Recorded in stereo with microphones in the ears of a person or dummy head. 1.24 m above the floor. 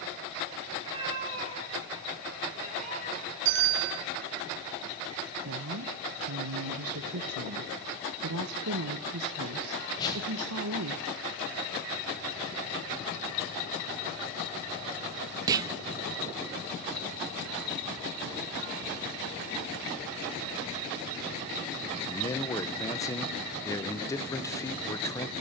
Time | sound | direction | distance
0.8 | a cat meowing | 30° right (ahead or behind) | 4.5 m
3.5 | a bell | 70° right (ahead or behind) | 3.5 m
5.5 | a woman speaking | 70° right (ahead or behind) | 1.4 m
10.0 | a whoosh | 20° left (ahead or behind) | 2.5 m
15.5 | a clunk | 25° right (ahead or behind) | 0.6 m
22.1 | a man speaking | 20° left (ahead or behind) | 1.1 m